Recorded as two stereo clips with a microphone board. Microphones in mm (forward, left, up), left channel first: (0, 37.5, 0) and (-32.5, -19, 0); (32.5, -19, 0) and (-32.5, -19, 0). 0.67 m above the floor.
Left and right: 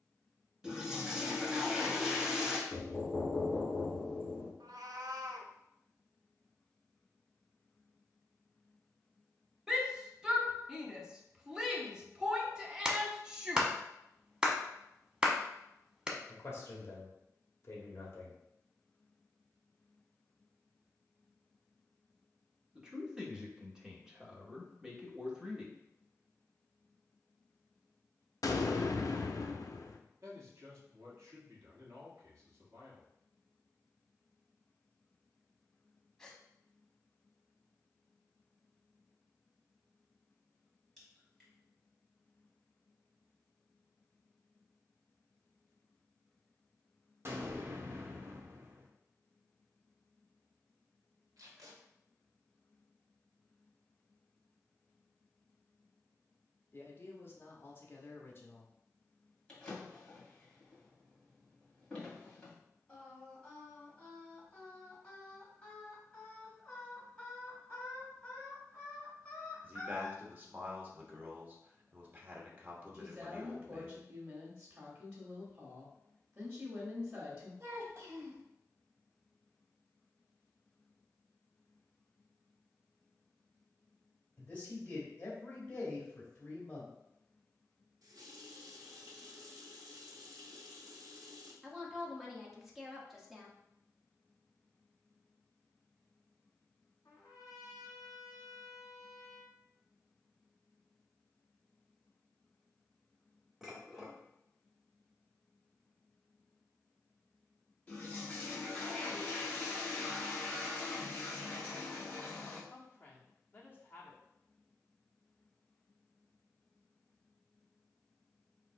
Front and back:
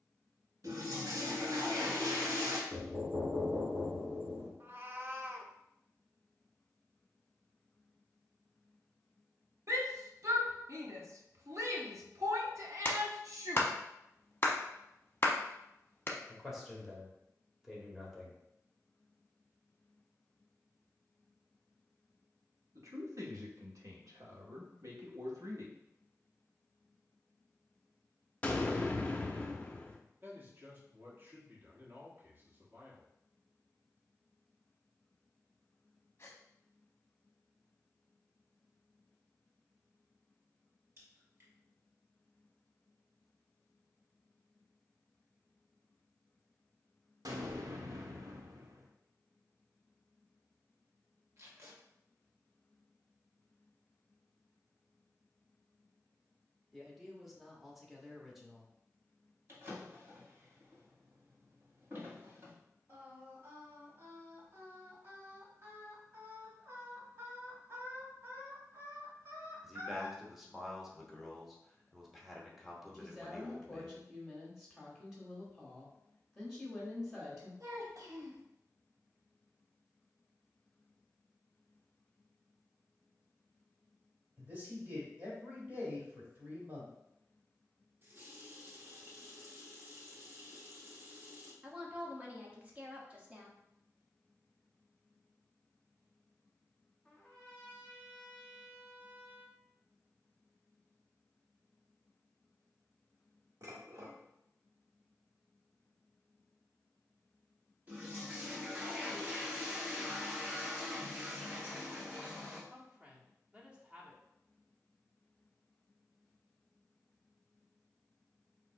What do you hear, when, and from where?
0.6 s a toilet flushing: 160° left, 1.8 m
2.7 s knocking: 130° left, 1.6 m
4.6 s a cat meowing: 125° right, 0.5 m
9.7 s a shout: 160° left, 1.0 m
12.8 s a clap: 45° right, 0.9 m
16.3 s a man speaking: 100° left, 1.6 m
22.8 s a man speaking: 160° left, 1.3 m
28.4 s an explosion: 70° left, 0.5 m
30.2 s a man speaking: 130° right, 1.4 m
36.2 s a gasp: 15° right, 0.8 m
41.0 s a crack: 140° left, 2 m
47.2 s an explosion: 170° right, 0.8 m
51.4 s tape being pulled: 140° right, 1.1 m
56.7 s a man speaking: 95° left, 1.0 m
59.5 s a drawer: 130° left, 2.0 m
62.9 s singing: 130° left, 2.5 m
69.6 s a man speaking: 95° right, 1.0 m
72.9 s a woman speaking: 85° right, 1.5 m
77.6 s a child speaking: 160° right, 1.7 m
84.4 s a man speaking: 125° left, 2.5 m
88.0 s a running tap: 130° right, 0.9 m
91.6 s a woman speaking: 155° left, 1.0 m
97.0 s a trumpet: 85° left, 1.8 m
103.6 s dishes clattering: 155° left, 1.3 m
107.9 s a toilet flushing: 125° left, 2 m
112.7 s a woman speaking: 115° left, 1.2 m